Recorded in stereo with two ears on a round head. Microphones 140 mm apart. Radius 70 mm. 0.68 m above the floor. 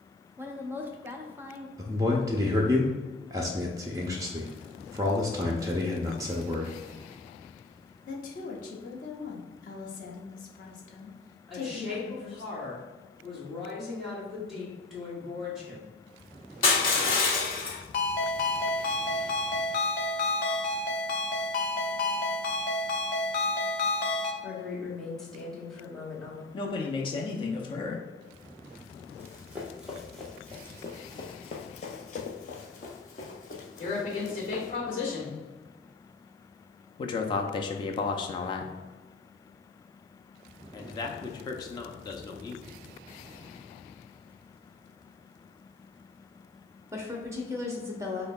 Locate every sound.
0.4 s a woman speaking: 15° right (ahead or behind), 0.5 m
1.8 s a man speaking: 20° right (ahead or behind), 0.5 m
8.1 s a woman speaking: 55° left (ahead or behind), 1.1 m
11.5 s a woman speaking: 5° right (ahead or behind), 2.0 m
16.6 s crushing: 35° left (ahead or behind), 1.4 m
17.9 s a ringtone: 55° left (ahead or behind), 0.7 m
24.4 s a woman speaking: 5° left (ahead or behind), 1.2 m
26.5 s a man speaking: 30° left (ahead or behind), 0.8 m
29.2 s running footsteps: 15° right (ahead or behind), 1.3 m; by 34.7 s 55° left (ahead or behind), 2 m
33.8 s a woman speaking: 40° left (ahead or behind), 1.3 m
37.0 s a man speaking: 30° left (ahead or behind), 0.5 m
40.7 s a man speaking: 25° left (ahead or behind), 0.6 m
46.9 s a woman speaking: 20° right (ahead or behind), 0.8 m